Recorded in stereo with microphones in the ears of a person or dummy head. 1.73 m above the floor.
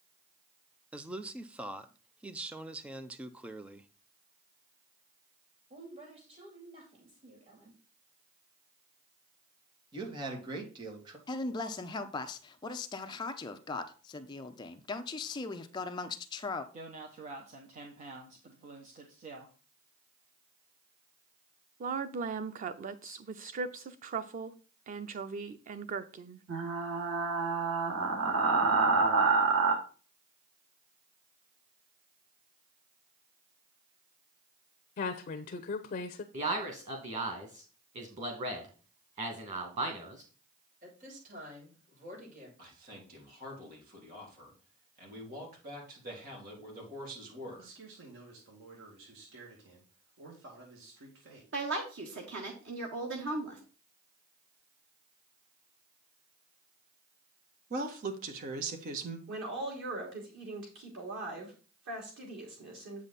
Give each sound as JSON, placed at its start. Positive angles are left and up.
{"t": 0.9, "sound": "a man speaking", "side_deg": -10, "distance_m": 0.6}
{"t": 5.7, "sound": "a woman speaking", "side_deg": -40, "distance_m": 3.0}
{"t": 9.9, "sound": "a man speaking", "side_deg": -30, "distance_m": 2.0}
{"t": 11.3, "sound": "a man speaking", "side_deg": 25, "distance_m": 0.6}
{"t": 16.7, "sound": "a man speaking", "side_deg": -50, "distance_m": 0.9}
{"t": 21.8, "sound": "a woman speaking", "side_deg": -45, "distance_m": 0.6}
{"t": 26.5, "sound": "frying", "side_deg": -65, "distance_m": 1.9}
{"t": 35.0, "sound": "a woman speaking", "side_deg": 50, "distance_m": 0.7}
{"t": 36.3, "sound": "a man speaking", "side_deg": -40, "distance_m": 2.0}
{"t": 40.8, "sound": "a woman speaking", "side_deg": -50, "distance_m": 7.0}
{"t": 42.6, "sound": "a man speaking", "side_deg": -55, "distance_m": 4.0}
{"t": 47.6, "sound": "a man speaking", "side_deg": -80, "distance_m": 2.0}
{"t": 51.5, "sound": "a woman speaking", "side_deg": -75, "distance_m": 1.6}
{"t": 57.7, "sound": "a woman speaking", "side_deg": -55, "distance_m": 1.4}
{"t": 59.3, "sound": "a woman speaking", "side_deg": -65, "distance_m": 3.0}